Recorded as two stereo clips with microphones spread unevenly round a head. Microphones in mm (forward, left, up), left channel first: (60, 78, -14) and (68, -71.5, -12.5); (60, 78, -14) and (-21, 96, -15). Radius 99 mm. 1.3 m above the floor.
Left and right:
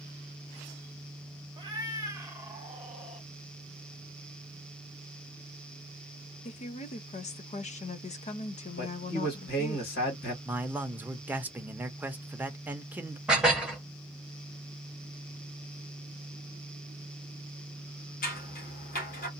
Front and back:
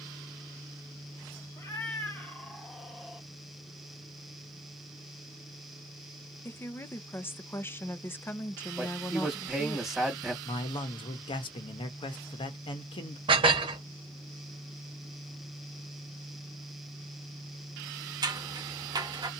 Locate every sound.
1.6 s a cat meowing: 50° right, 1.2 m; by 3.3 s straight behind, 1.0 m
6.5 s a woman speaking: 50° left, 0.7 m
8.8 s a man speaking: 80° left, 1.8 m
10.4 s a man speaking: 10° right, 0.8 m
13.3 s dishes clattering: 175° right, 0.7 m
18.2 s scissors: 135° left, 0.9 m